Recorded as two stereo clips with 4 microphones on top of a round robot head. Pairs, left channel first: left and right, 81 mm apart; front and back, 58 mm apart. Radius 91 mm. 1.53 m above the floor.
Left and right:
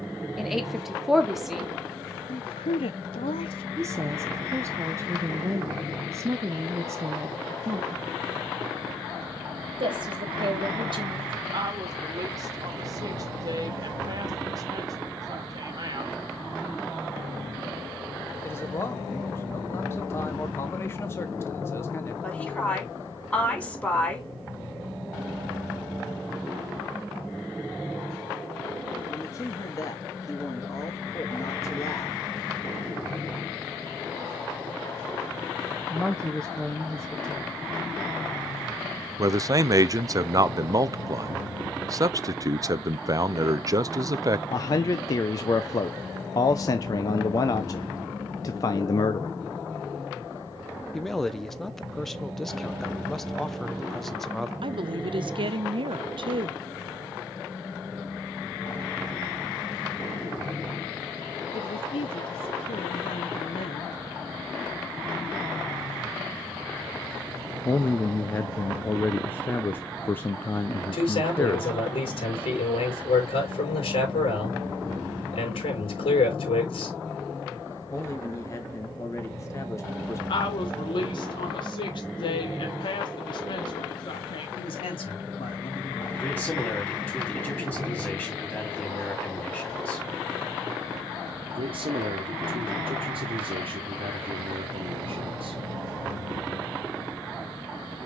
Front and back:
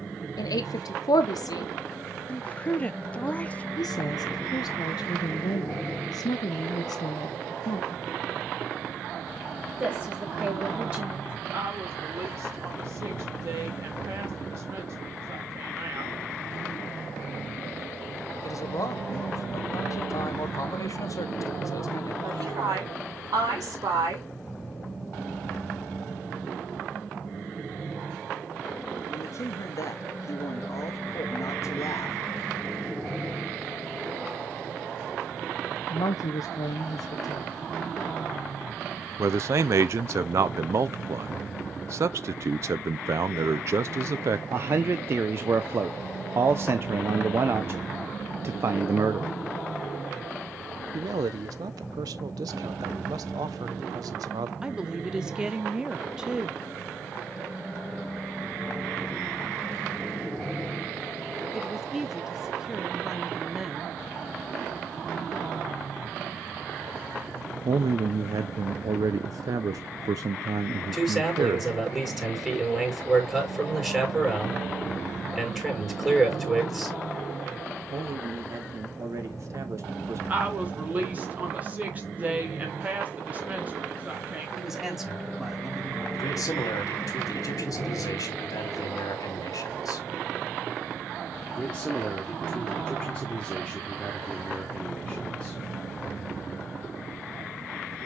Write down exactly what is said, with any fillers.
In eight fifty-four B C, "Imprudent boy," he says, goes hard to regain Denmark, smuggling would stay at home. This is the period Virginia. I was released on the sixth day and found in this country as I came out. What is it wrong? Lapse of time or combination of circumstances? But he cried, "I spy." When the king heard that, he warned all the court not to laugh. A monkey was playing his guitar. Where the same agents have not been multiplied, substitutes have been found that are just as effective. A hundred theories were afloat, all centering on the one object, to find the murderer. Humility is not the personal discount that we must offer in the presence of others. I believe it is getting nearer, too. It was easy to secure nine hundred men. Only when he had been already established for some time in his Two saplings of at least ten feet in length were cut from the chaparral and trimmed clear of twigs. Only when he had been already established for I was released on the sixth day and passed the dispensary as I came. He was answered by a loving heart. Great similarity between the Egyptian civilization and that of the American nations. Great similarity between the Egyptian civilization and that of the American nations.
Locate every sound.
0.4 s a woman speaking: 5° right, 1.2 m
2.3 s a woman speaking: 65° left, 0.6 m
3.8 s a woman speaking: 25° right, 0.8 m
9.8 s a woman speaking: 115° right, 2.5 m
11.5 s a woman speaking: 135° right, 2.5 m
18.4 s a man speaking: 25° left, 1.2 m
22.2 s a woman speaking: 165° left, 4.5 m
29.1 s a man speaking: 35° left, 2 m
35.9 s a woman speaking: 10° left, 0.9 m
39.2 s a man speaking: 140° right, 0.6 m
44.5 s a man speaking: 135° left, 0.6 m
50.9 s a man speaking: 175° left, 0.5 m
54.6 s a woman speaking: 105° right, 0.8 m
61.5 s a woman speaking: 95° left, 0.7 m
67.6 s a man speaking: 160° left, 0.7 m
70.9 s a man speaking: 100° left, 4.5 m
77.9 s a man speaking: 145° left, 2.5 m
80.3 s a woman speaking: 115° left, 1.9 m
84.6 s a man speaking: 95° left, 5 m
86.1 s a man speaking: 20° left, 3 m
91.5 s a man speaking: 95° right, 1.3 m